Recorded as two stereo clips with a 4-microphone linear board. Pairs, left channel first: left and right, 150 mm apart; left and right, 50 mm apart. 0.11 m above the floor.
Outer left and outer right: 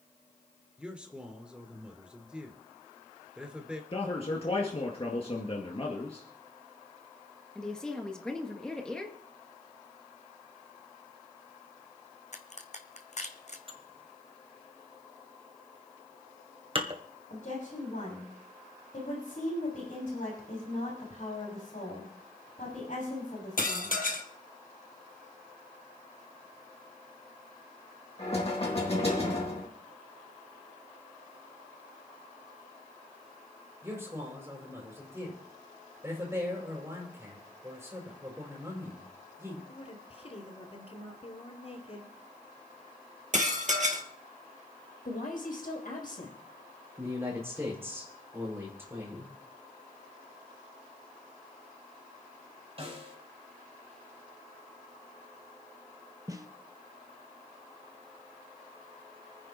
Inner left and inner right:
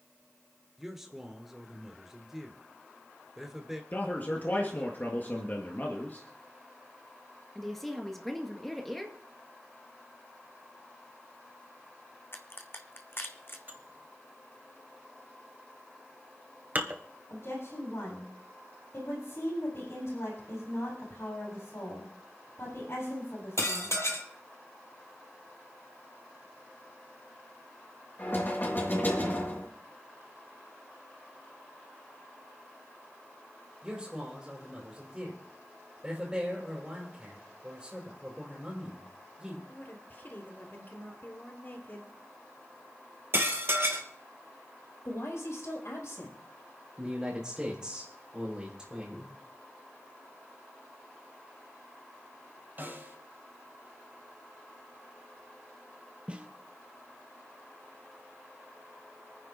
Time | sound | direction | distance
0.8 | a man speaking | 5° right (ahead or behind) | 2.5 m
3.9 | a man speaking | 40° left (ahead or behind) | 2 m
7.5 | a woman speaking | 5° left (ahead or behind) | 1.8 m
12.3 | a crack | 50° left (ahead or behind) | 1.1 m
13.7 | dishes clattering | 35° right (ahead or behind) | 1.2 m
17.3 | a woman speaking | 60° left (ahead or behind) | 6.5 m
23.6 | dishes clattering | 70° left (ahead or behind) | 1.9 m
28.2 | knocking | 45° left (ahead or behind) | 3.5 m
33.8 | a man speaking | 15° right (ahead or behind) | 7.5 m
39.7 | a woman speaking | 45° left (ahead or behind) | 3 m
43.3 | dishes clattering | 55° right (ahead or behind) | 2 m
45.0 | a woman speaking | 70° left (ahead or behind) | 5 m
47.0 | a man speaking | 15° right (ahead or behind) | 6 m
52.8 | a snare drum | 40° right (ahead or behind) | 4.5 m
56.3 | a snare drum | 25° right (ahead or behind) | 1.1 m